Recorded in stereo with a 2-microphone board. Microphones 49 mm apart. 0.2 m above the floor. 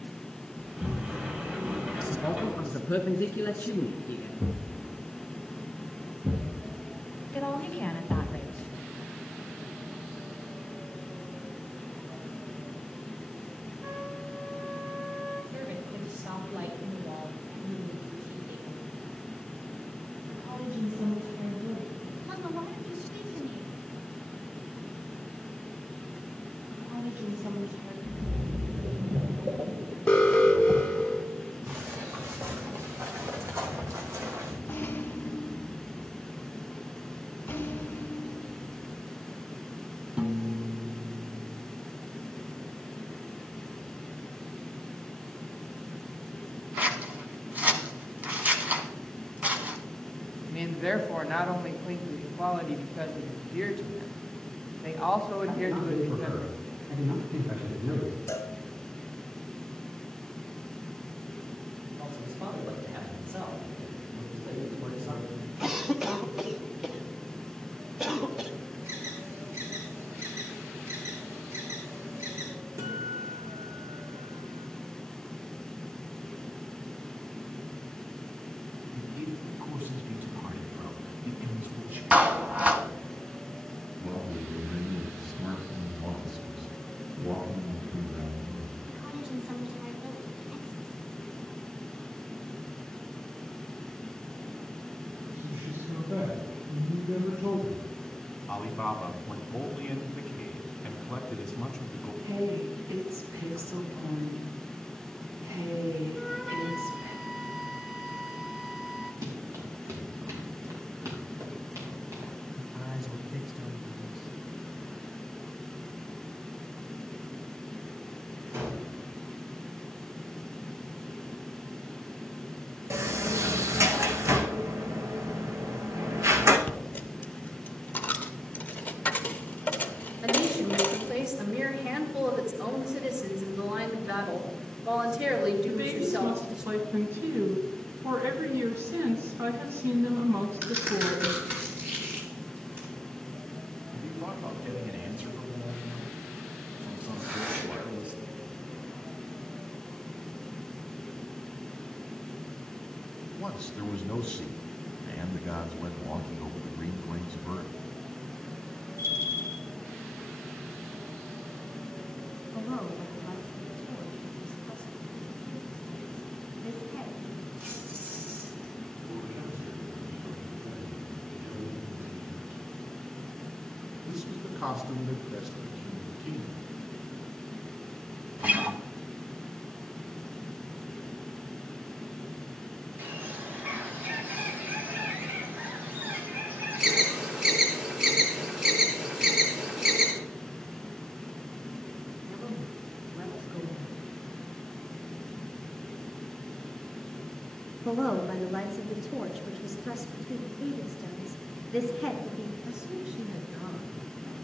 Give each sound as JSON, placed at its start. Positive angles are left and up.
{"t": 0.6, "sound": "a sliding door", "side_deg": -30, "distance_m": 5.5}
{"t": 1.9, "sound": "a man speaking", "side_deg": 40, "distance_m": 2.0}
{"t": 4.4, "sound": "a thud", "side_deg": -20, "distance_m": 4.0}
{"t": 7.3, "sound": "a woman speaking", "side_deg": 25, "distance_m": 1.2}
{"t": 13.8, "sound": "a trumpet", "side_deg": -60, "distance_m": 6.5}
{"t": 15.5, "sound": "a woman speaking", "side_deg": -40, "distance_m": 5.0}
{"t": 20.3, "sound": "a woman speaking", "side_deg": -60, "distance_m": 4.5}
{"t": 22.2, "sound": "a woman speaking", "side_deg": -20, "distance_m": 1.4}
{"t": 26.7, "sound": "a woman speaking", "side_deg": -35, "distance_m": 4.0}
{"t": 28.0, "sound": "a splash", "side_deg": -75, "distance_m": 1.1}
{"t": 30.1, "sound": "an alarm", "side_deg": 25, "distance_m": 1.3}
{"t": 31.7, "sound": "footsteps", "side_deg": -55, "distance_m": 4.0}
{"t": 34.7, "sound": "a rattle", "side_deg": 40, "distance_m": 0.6}
{"t": 40.2, "sound": "a piano", "side_deg": -20, "distance_m": 0.8}
{"t": 46.8, "sound": "scissors", "side_deg": -30, "distance_m": 1.2}
{"t": 50.5, "sound": "a man speaking", "side_deg": 5, "distance_m": 1.0}
{"t": 55.5, "sound": "a man speaking", "side_deg": -40, "distance_m": 2.0}
{"t": 58.3, "sound": "a cowbell", "side_deg": 65, "distance_m": 0.8}
{"t": 62.0, "sound": "a man speaking", "side_deg": -40, "distance_m": 6.0}
{"t": 64.1, "sound": "a man speaking", "side_deg": -40, "distance_m": 2.5}
{"t": 65.6, "sound": "a cough", "side_deg": -10, "distance_m": 1.0}
{"t": 68.8, "sound": "an alarm", "side_deg": -65, "distance_m": 7.0}
{"t": 72.8, "sound": "a guitar", "side_deg": -70, "distance_m": 3.0}
{"t": 78.9, "sound": "a man speaking", "side_deg": -35, "distance_m": 2.0}
{"t": 82.1, "sound": "a clap", "side_deg": -30, "distance_m": 1.2}
{"t": 84.0, "sound": "a man speaking", "side_deg": -20, "distance_m": 3.0}
{"t": 88.9, "sound": "a woman speaking", "side_deg": -20, "distance_m": 2.0}
{"t": 95.3, "sound": "a man speaking", "side_deg": -50, "distance_m": 3.5}
{"t": 98.5, "sound": "a man speaking", "side_deg": 10, "distance_m": 1.8}
{"t": 102.2, "sound": "a woman speaking", "side_deg": -70, "distance_m": 4.5}
{"t": 106.2, "sound": "a flute", "side_deg": -10, "distance_m": 0.7}
{"t": 109.2, "sound": "running footsteps", "side_deg": -75, "distance_m": 4.0}
{"t": 112.6, "sound": "a man speaking", "side_deg": -5, "distance_m": 1.7}
{"t": 118.5, "sound": "a gunshot", "side_deg": -65, "distance_m": 3.5}
{"t": 122.9, "sound": "a sliding door", "side_deg": -70, "distance_m": 1.1}
{"t": 126.7, "sound": "a dropped coin", "side_deg": 30, "distance_m": 0.7}
{"t": 130.2, "sound": "a woman speaking", "side_deg": -15, "distance_m": 3.0}
{"t": 135.7, "sound": "a woman speaking", "side_deg": -60, "distance_m": 2.5}
{"t": 140.6, "sound": "a crack", "side_deg": -40, "distance_m": 4.5}
{"t": 143.9, "sound": "a man speaking", "side_deg": -25, "distance_m": 1.3}
{"t": 147.1, "sound": "tearing paper", "side_deg": -40, "distance_m": 7.0}
{"t": 153.4, "sound": "a man speaking", "side_deg": 15, "distance_m": 1.1}
{"t": 159.0, "sound": "a bell", "side_deg": -80, "distance_m": 3.0}
{"t": 162.5, "sound": "a woman speaking", "side_deg": 15, "distance_m": 1.6}
{"t": 167.6, "sound": "keys jangling", "side_deg": -45, "distance_m": 6.5}
{"t": 169.0, "sound": "a man speaking", "side_deg": -55, "distance_m": 6.5}
{"t": 174.1, "sound": "a man speaking", "side_deg": -5, "distance_m": 2.0}
{"t": 178.4, "sound": "a guitar", "side_deg": -30, "distance_m": 0.8}
{"t": 183.0, "sound": "a bird", "side_deg": -40, "distance_m": 1.9}
{"t": 186.8, "sound": "an alarm", "side_deg": -20, "distance_m": 5.0}
{"t": 192.2, "sound": "a woman speaking", "side_deg": -25, "distance_m": 2.5}
{"t": 197.8, "sound": "a woman speaking", "side_deg": 0, "distance_m": 2.5}
{"t": 202.7, "sound": "a woman speaking", "side_deg": -20, "distance_m": 2.5}